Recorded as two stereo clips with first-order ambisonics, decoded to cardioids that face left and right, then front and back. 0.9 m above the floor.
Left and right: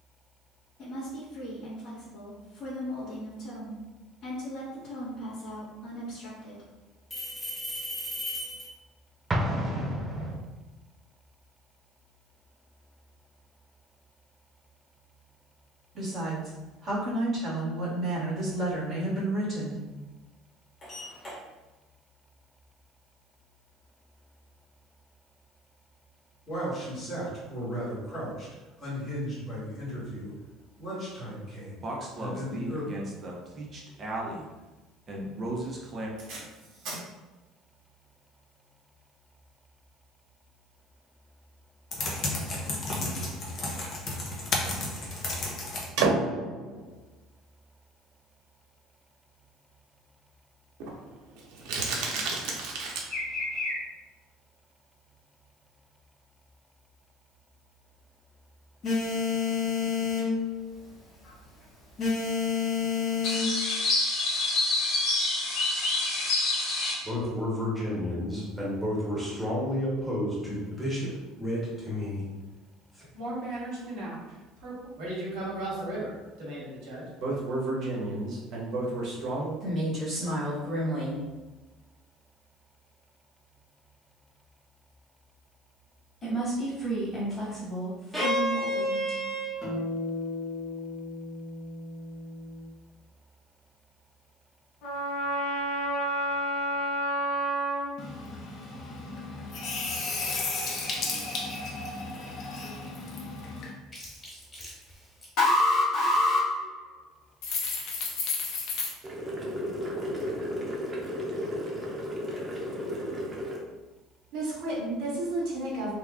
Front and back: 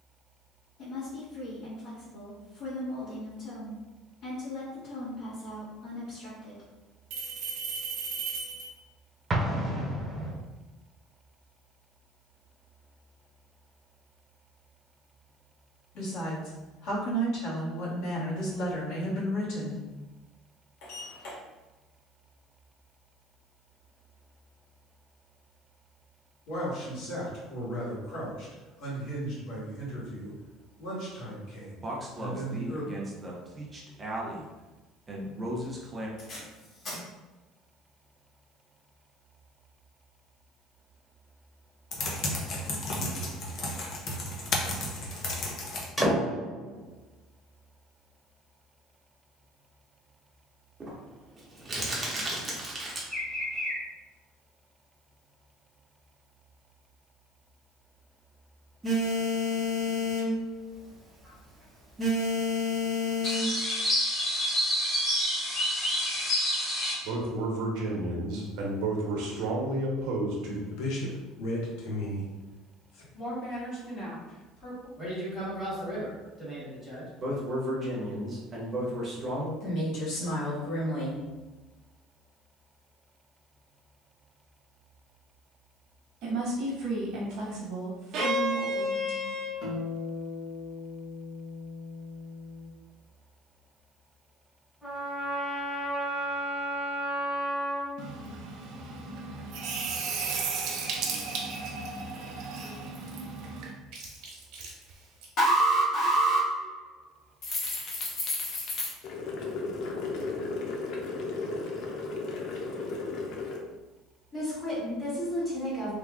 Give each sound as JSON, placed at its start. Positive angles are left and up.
{"t": 0.8, "sound": "a woman speaking", "azimuth_deg": 30, "distance_m": 1.4}
{"t": 7.1, "sound": "a bell", "azimuth_deg": 175, "distance_m": 0.5}
{"t": 9.3, "sound": "an explosion", "azimuth_deg": -145, "distance_m": 0.6}
{"t": 15.9, "sound": "a woman speaking", "azimuth_deg": -20, "distance_m": 1.7}
{"t": 20.8, "sound": "a sliding door", "azimuth_deg": 25, "distance_m": 1.1}
{"t": 26.5, "sound": "a man speaking", "azimuth_deg": 25, "distance_m": 1.9}
{"t": 31.8, "sound": "a man speaking", "azimuth_deg": -120, "distance_m": 0.6}
{"t": 36.2, "sound": "tape being pulled", "azimuth_deg": -55, "distance_m": 1.7}
{"t": 41.9, "sound": "typing on a keyboard", "azimuth_deg": 40, "distance_m": 0.6}
{"t": 46.0, "sound": "a door slam", "azimuth_deg": -85, "distance_m": 1.2}
{"t": 50.8, "sound": "crumpling", "azimuth_deg": -105, "distance_m": 0.7}
{"t": 53.1, "sound": "a bird", "azimuth_deg": 65, "distance_m": 2.0}
{"t": 58.8, "sound": "a phone buzzing", "azimuth_deg": 110, "distance_m": 1.0}
{"t": 63.2, "sound": "a bird", "azimuth_deg": 60, "distance_m": 1.3}
{"t": 67.0, "sound": "a man speaking", "azimuth_deg": -175, "distance_m": 0.9}
{"t": 70.7, "sound": "a man speaking", "azimuth_deg": 5, "distance_m": 1.1}
{"t": 73.1, "sound": "a woman speaking", "azimuth_deg": -45, "distance_m": 1.8}
{"t": 75.0, "sound": "a man speaking", "azimuth_deg": -75, "distance_m": 1.7}
{"t": 77.2, "sound": "a man speaking", "azimuth_deg": -120, "distance_m": 1.0}
{"t": 79.6, "sound": "a woman speaking", "azimuth_deg": -25, "distance_m": 1.4}
{"t": 86.2, "sound": "a woman speaking", "azimuth_deg": 160, "distance_m": 1.2}
{"t": 88.1, "sound": "a violin", "azimuth_deg": 175, "distance_m": 0.9}
{"t": 89.6, "sound": "a guitar", "azimuth_deg": 5, "distance_m": 1.3}
{"t": 94.8, "sound": "a trumpet", "azimuth_deg": 90, "distance_m": 1.3}
{"t": 98.0, "sound": "a running tap", "azimuth_deg": 145, "distance_m": 0.5}
{"t": 103.9, "sound": "chewing", "azimuth_deg": 160, "distance_m": 1.1}
{"t": 105.4, "sound": "an alarm", "azimuth_deg": 50, "distance_m": 1.7}
{"t": 107.4, "sound": "keys jangling", "azimuth_deg": 55, "distance_m": 0.6}
{"t": 109.0, "sound": "boiling", "azimuth_deg": -15, "distance_m": 0.5}
{"t": 114.3, "sound": "a woman speaking", "azimuth_deg": -70, "distance_m": 1.9}